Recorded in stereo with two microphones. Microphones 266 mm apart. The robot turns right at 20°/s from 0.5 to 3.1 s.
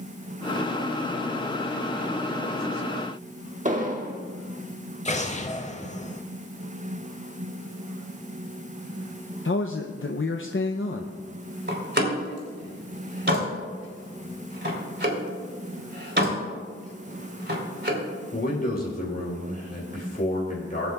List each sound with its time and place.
3.6 s an explosion: 30° right (ahead or behind), 1.3 m
5.0 s an explosion: 30° left (ahead or behind), 0.8 m
9.4 s a man speaking: 55° left (ahead or behind), 0.6 m
11.7 s a door slam: 45° right (ahead or behind), 3.5 m
18.3 s a man speaking: 35° left (ahead or behind), 4 m